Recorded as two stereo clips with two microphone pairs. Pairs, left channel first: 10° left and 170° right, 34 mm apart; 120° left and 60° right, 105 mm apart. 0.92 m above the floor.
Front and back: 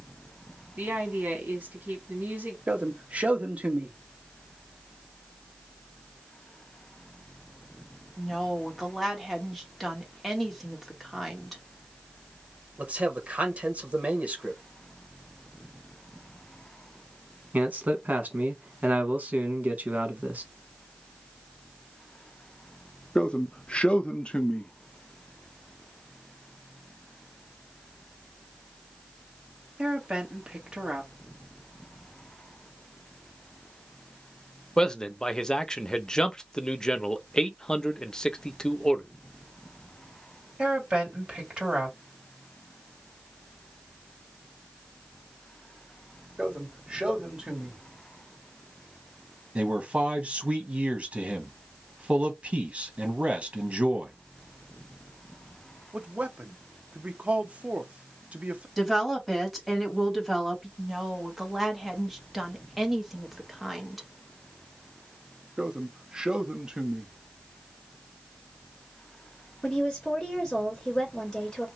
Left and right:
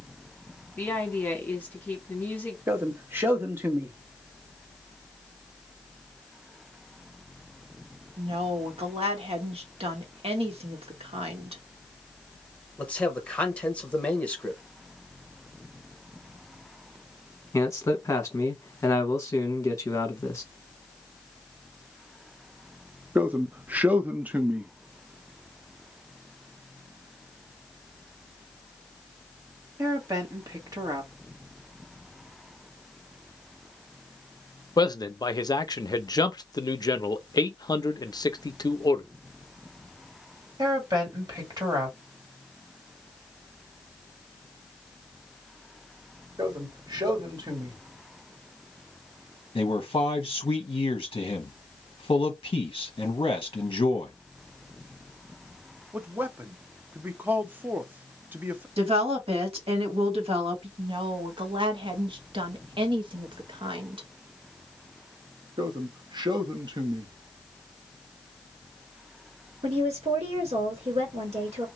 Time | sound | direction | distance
0.8 | a woman speaking | 170° right | 1.4 m
2.7 | a man speaking | 130° right | 1.1 m
8.2 | a woman speaking | 80° right | 1.3 m
12.8 | a man speaking | 170° right | 1.0 m
17.5 | a man speaking | 175° left | 1.1 m
23.1 | a man speaking | straight ahead | 0.6 m
29.8 | a woman speaking | 110° right | 1.4 m
34.8 | a man speaking | 75° left | 0.5 m
40.6 | a woman speaking | 105° right | 2 m
46.4 | a man speaking | 105° right | 1.9 m
49.5 | a man speaking | 150° left | 0.7 m
55.9 | a man speaking | 130° right | 0.7 m
58.8 | a woman speaking | 80° right | 1.6 m
60.8 | a woman speaking | 85° right | 1.0 m
65.6 | a man speaking | 105° right | 0.8 m
69.6 | a woman speaking | 55° right | 1.4 m